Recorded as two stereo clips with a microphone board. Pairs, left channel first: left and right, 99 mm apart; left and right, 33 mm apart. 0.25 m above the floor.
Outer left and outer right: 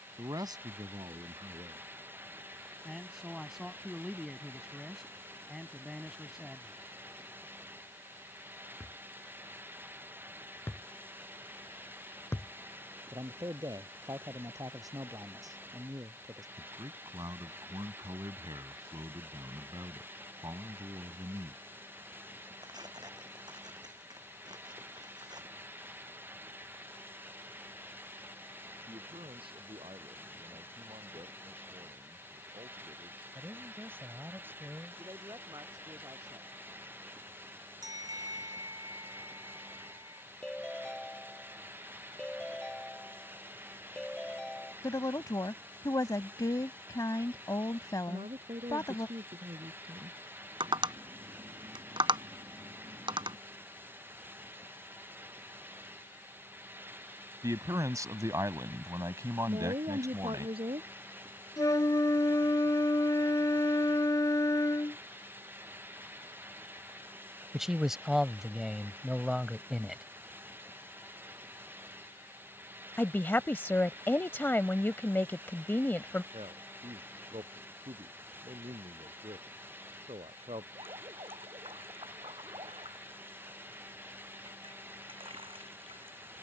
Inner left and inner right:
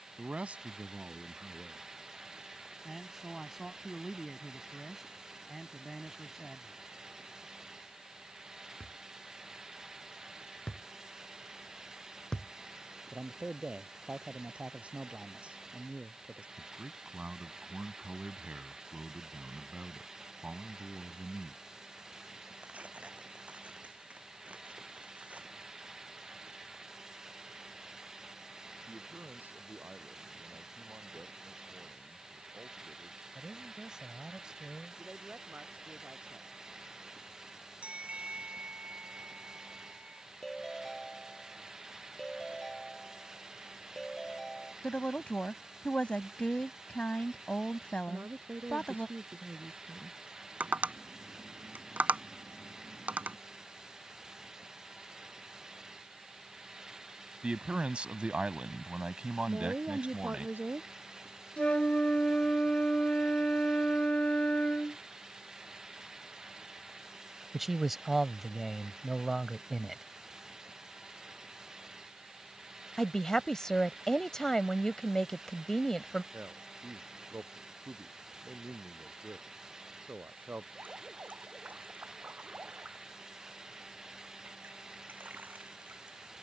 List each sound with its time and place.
0.2 s a man speaking: 40° right (ahead or behind); by 1.8 s 60° right (ahead or behind)
2.9 s a man speaking: 5° right (ahead or behind)
8.8 s a thud: 25° left (ahead or behind)
13.1 s a man speaking: 40° right (ahead or behind)
16.6 s a man speaking: 45° right (ahead or behind)
22.6 s tearing paper: 45° right (ahead or behind)
28.9 s a man speaking: 65° right (ahead or behind)
33.4 s a man speaking: 25° right (ahead or behind)
35.0 s a man speaking: 40° right (ahead or behind)
37.8 s a bell: 40° right (ahead or behind)
40.4 s a ringtone: 10° left (ahead or behind)
44.8 s a woman speaking: 40° left (ahead or behind)
48.1 s a woman speaking: 75° right (ahead or behind)
50.6 s tapping: 60° right (ahead or behind)
57.4 s a man speaking: 35° right (ahead or behind)
59.5 s a woman speaking: 75° right (ahead or behind)
61.6 s a flute: 40° left (ahead or behind)
67.5 s a man speaking: 5° right (ahead or behind)
73.0 s a woman speaking: 20° left (ahead or behind)
76.3 s a man speaking: 80° right
80.8 s dripping: 65° right (ahead or behind)